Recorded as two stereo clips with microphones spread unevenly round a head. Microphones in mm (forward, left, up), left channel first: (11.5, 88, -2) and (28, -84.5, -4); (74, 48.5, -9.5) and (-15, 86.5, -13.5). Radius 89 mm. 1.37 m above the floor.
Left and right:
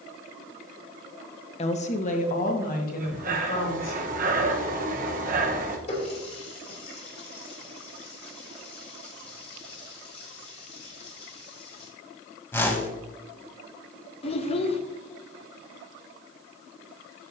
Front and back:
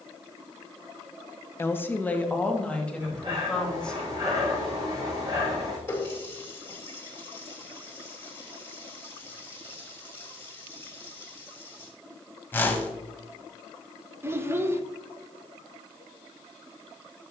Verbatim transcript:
Elsie lay all night in a profound sleep.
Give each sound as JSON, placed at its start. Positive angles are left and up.
{"t": 1.6, "sound": "a woman speaking", "azimuth_deg": 40, "distance_m": 0.9}
{"t": 2.9, "sound": "breathing", "azimuth_deg": -135, "distance_m": 1.1}
{"t": 5.9, "sound": "a running tap", "azimuth_deg": 40, "distance_m": 3.0}
{"t": 12.5, "sound": "a whoosh", "azimuth_deg": 25, "distance_m": 1.4}
{"t": 14.2, "sound": "a child speaking", "azimuth_deg": 105, "distance_m": 0.7}